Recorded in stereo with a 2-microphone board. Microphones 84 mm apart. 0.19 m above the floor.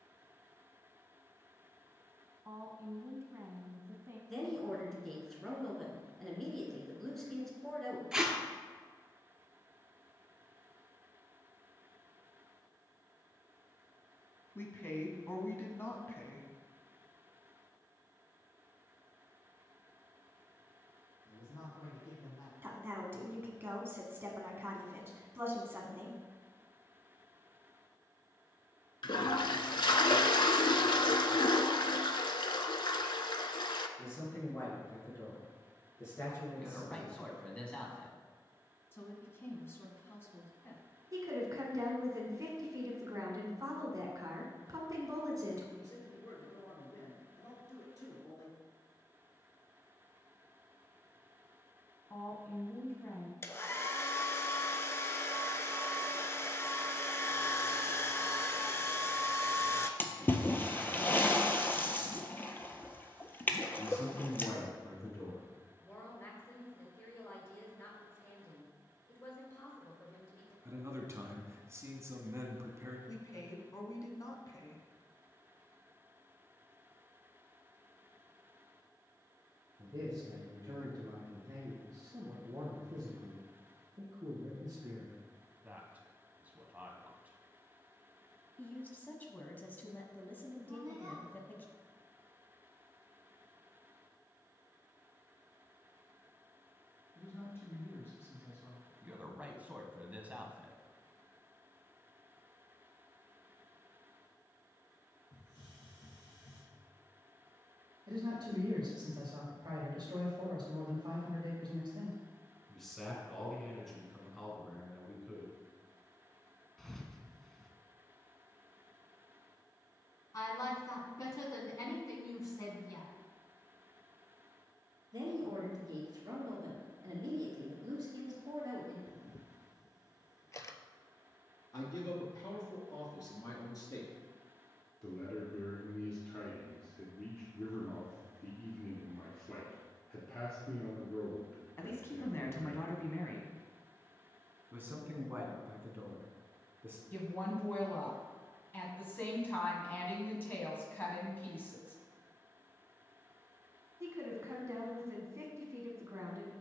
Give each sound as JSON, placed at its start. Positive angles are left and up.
{"t": 2.5, "sound": "a woman speaking", "side_deg": -30, "distance_m": 1.2}
{"t": 4.3, "sound": "a woman speaking", "side_deg": 5, "distance_m": 2.5}
{"t": 8.1, "sound": "tape being pulled", "side_deg": -5, "distance_m": 1.2}
{"t": 14.6, "sound": "a woman speaking", "side_deg": 30, "distance_m": 1.2}
{"t": 21.2, "sound": "a man speaking", "side_deg": 50, "distance_m": 2.5}
{"t": 22.6, "sound": "a woman speaking", "side_deg": -25, "distance_m": 1.5}
{"t": 29.0, "sound": "a toilet flushing", "side_deg": 75, "distance_m": 0.5}
{"t": 34.0, "sound": "a man speaking", "side_deg": 35, "distance_m": 3.0}
{"t": 36.6, "sound": "a man speaking", "side_deg": 15, "distance_m": 1.7}
{"t": 38.9, "sound": "a woman speaking", "side_deg": 30, "distance_m": 1.4}
{"t": 41.1, "sound": "a woman speaking", "side_deg": -45, "distance_m": 2.0}
{"t": 45.8, "sound": "a man speaking", "side_deg": 45, "distance_m": 3.0}
{"t": 52.1, "sound": "a woman speaking", "side_deg": 30, "distance_m": 1.1}
{"t": 53.4, "sound": "a hair dryer", "side_deg": 30, "distance_m": 0.6}
{"t": 60.0, "sound": "a splash", "side_deg": 25, "distance_m": 0.8}
{"t": 63.8, "sound": "a man speaking", "side_deg": 35, "distance_m": 2.5}
{"t": 65.8, "sound": "a woman speaking", "side_deg": 35, "distance_m": 2.5}
{"t": 70.7, "sound": "a man speaking", "side_deg": -35, "distance_m": 1.4}
{"t": 73.1, "sound": "a woman speaking", "side_deg": 45, "distance_m": 1.4}
{"t": 79.8, "sound": "a man speaking", "side_deg": -50, "distance_m": 1.9}
{"t": 85.6, "sound": "a man speaking", "side_deg": -20, "distance_m": 1.1}
{"t": 88.6, "sound": "a woman speaking", "side_deg": 20, "distance_m": 1.0}
{"t": 90.7, "sound": "a woman speaking", "side_deg": -55, "distance_m": 2.5}
{"t": 97.2, "sound": "a man speaking", "side_deg": 30, "distance_m": 1.8}
{"t": 99.0, "sound": "a man speaking", "side_deg": -20, "distance_m": 1.0}
{"t": 105.3, "sound": "a hiss", "side_deg": 70, "distance_m": 3.5}
{"t": 108.1, "sound": "a man speaking", "side_deg": -60, "distance_m": 3.0}
{"t": 112.7, "sound": "a man speaking", "side_deg": 5, "distance_m": 2.0}
{"t": 116.8, "sound": "a thud", "side_deg": 5, "distance_m": 0.9}
{"t": 120.3, "sound": "a woman speaking", "side_deg": 45, "distance_m": 2.0}
{"t": 125.1, "sound": "a woman speaking", "side_deg": -55, "distance_m": 3.0}
{"t": 129.1, "sound": "a camera shutter", "side_deg": 40, "distance_m": 0.6}
{"t": 131.7, "sound": "a man speaking", "side_deg": 45, "distance_m": 2.5}
{"t": 135.0, "sound": "a man speaking", "side_deg": 30, "distance_m": 1.9}
{"t": 141.8, "sound": "a man speaking", "side_deg": 30, "distance_m": 1.3}
{"t": 144.7, "sound": "a man speaking", "side_deg": -25, "distance_m": 1.7}
{"t": 147.1, "sound": "a woman speaking", "side_deg": 25, "distance_m": 1.7}
{"t": 154.0, "sound": "a woman speaking", "side_deg": -35, "distance_m": 1.5}